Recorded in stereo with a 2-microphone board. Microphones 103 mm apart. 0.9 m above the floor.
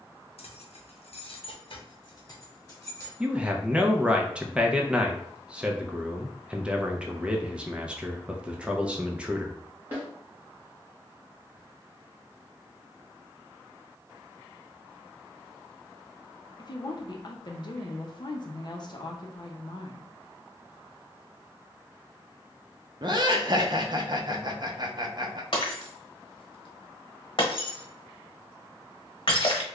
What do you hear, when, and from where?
0.4 s keys jangling: 70° left (ahead or behind), 0.7 m; by 3.1 s 30° left (ahead or behind), 1.4 m
3.2 s a man speaking: 10° right (ahead or behind), 0.6 m
9.9 s a snare drum: 20° right (ahead or behind), 1.8 m
16.6 s a woman speaking: 45° left (ahead or behind), 0.7 m
23.0 s laughter: 45° right (ahead or behind), 0.6 m
25.5 s breaking glass: 55° left (ahead or behind), 1.0 m